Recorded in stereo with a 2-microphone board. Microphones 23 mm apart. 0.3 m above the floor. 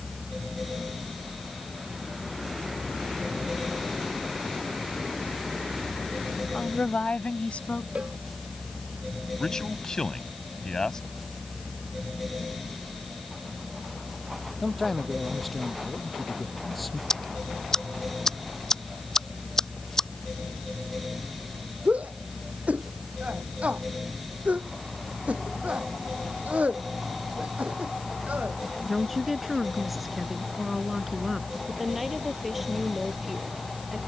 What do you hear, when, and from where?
6.4 s a woman speaking: 20° left (ahead or behind); by 7.8 s 65° left (ahead or behind)
8.0 s a cowbell: 50° right (ahead or behind)
9.4 s a man speaking: 25° left (ahead or behind)
14.6 s a man speaking: 5° left (ahead or behind)
17.1 s ticking: 25° left (ahead or behind)
21.9 s a shout: 80° right
28.9 s a woman speaking: 5° right (ahead or behind)
31.7 s a woman speaking: 5° right (ahead or behind)